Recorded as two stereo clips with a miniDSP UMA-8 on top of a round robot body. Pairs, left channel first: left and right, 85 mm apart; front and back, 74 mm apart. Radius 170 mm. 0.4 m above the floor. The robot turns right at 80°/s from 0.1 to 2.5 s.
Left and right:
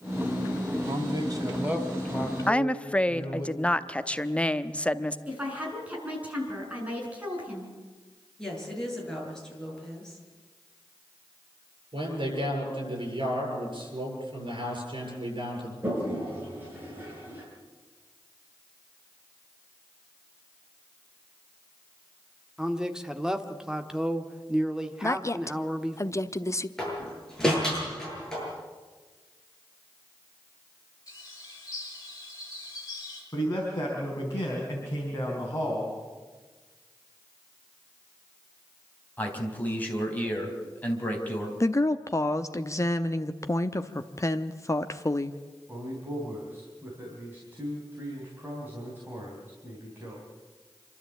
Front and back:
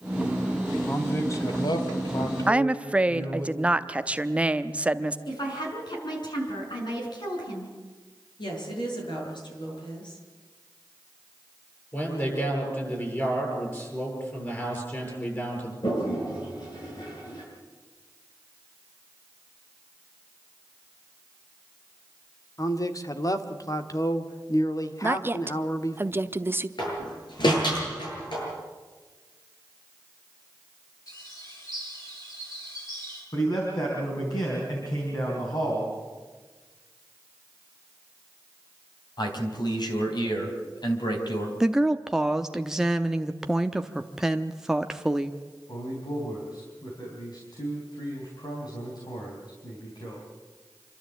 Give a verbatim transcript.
I am afraid I did not catch your name, said Miss If I hadn't kept my temper, I might have killed him. Yes, it is about Mister Lopez. When they galloped into the yard, which sloped from the house gently down to the... Convicts had left the plateau nearly half an hour before. Objected the super. But he left that room again and came down the hall. I can please your ear and break your... The girl paused, examining the point of her pen thoughtfully. Only Volvos with at least two three-inch prongs on its horns may be killed.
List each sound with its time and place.
0.9 s a man speaking: 85° right, 3 m; by 3.5 s 45° left, 3 m
2.5 s a woman speaking: 135° left, 1.0 m; by 5.2 s 140° left, 1.0 m
5.3 s a woman speaking: 15° right, 6.5 m
8.4 s a woman speaking: 5° left, 7.5 m
11.9 s a man speaking: 60° right, 9 m
15.8 s a toilet flushing: 25° right, 7.5 m
22.6 s a man speaking: 10° right, 1.7 m
25.0 s a woman speaking: 130° left, 1.1 m
26.8 s a door slam: 5° left, 9 m
31.1 s a bird: 40° left, 7 m
33.3 s a man speaking: 35° left, 4 m
39.2 s a man speaking: 20° left, 4 m
41.6 s a woman speaking: 100° left, 0.9 m
45.7 s a man speaking: 25° right, 4 m